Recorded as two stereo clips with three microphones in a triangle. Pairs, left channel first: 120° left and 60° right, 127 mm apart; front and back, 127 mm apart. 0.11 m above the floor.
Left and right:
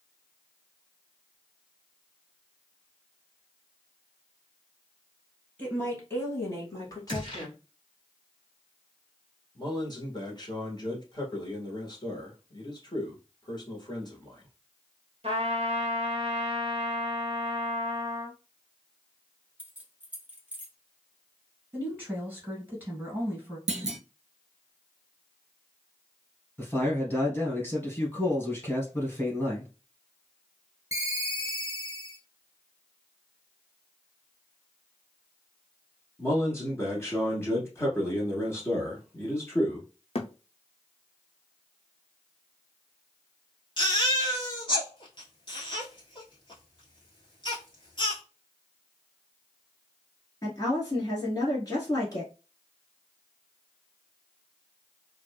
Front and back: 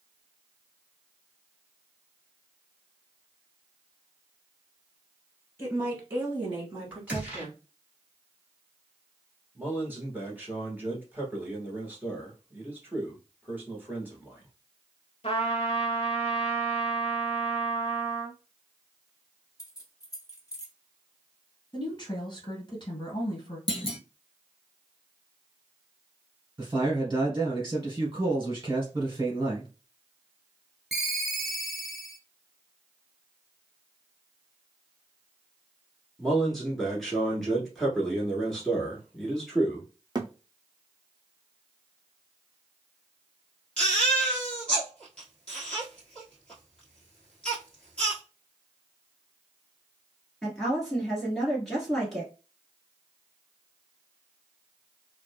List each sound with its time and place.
5.6 s a woman speaking: 175° left, 1.7 m; by 7.5 s 110° left, 1.9 m
7.1 s a gunshot: 105° left, 1.6 m
9.6 s a man speaking: 115° left, 1.4 m
15.2 s a trumpet: 30° right, 0.6 m
19.6 s keys jangling: 5° left, 1.0 m
21.7 s a woman speaking: straight ahead, 1.7 m
23.7 s a clunk: 40° right, 0.6 m
26.6 s a man speaking: 175° left, 1.5 m
30.9 s a ringtone: 95° right, 0.6 m
36.2 s a man speaking: 90° left, 1.2 m
40.1 s a thud: 135° left, 0.6 m
43.8 s a baby crying: 80° left, 1.5 m
50.4 s a woman speaking: 85° left, 1.4 m